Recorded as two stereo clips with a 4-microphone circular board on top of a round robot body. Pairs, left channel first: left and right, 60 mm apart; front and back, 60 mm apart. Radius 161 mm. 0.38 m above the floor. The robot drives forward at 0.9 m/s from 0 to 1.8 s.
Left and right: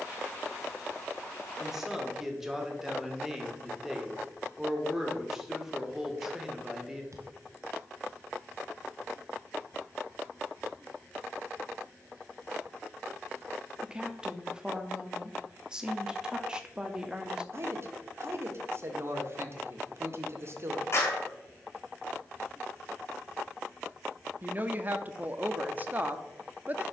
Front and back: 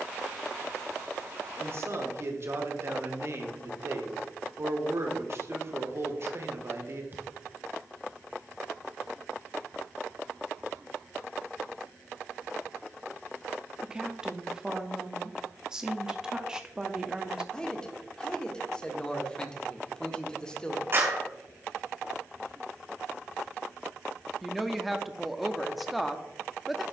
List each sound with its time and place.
1.6 s a man speaking: 170° right, 1.9 m
7.1 s a thud: 125° right, 0.9 m
13.8 s a woman speaking: 130° right, 1.2 m
17.5 s a man speaking: 75° right, 1.7 m
20.9 s a clap: 130° left, 4 m
24.4 s a woman speaking: 95° right, 0.8 m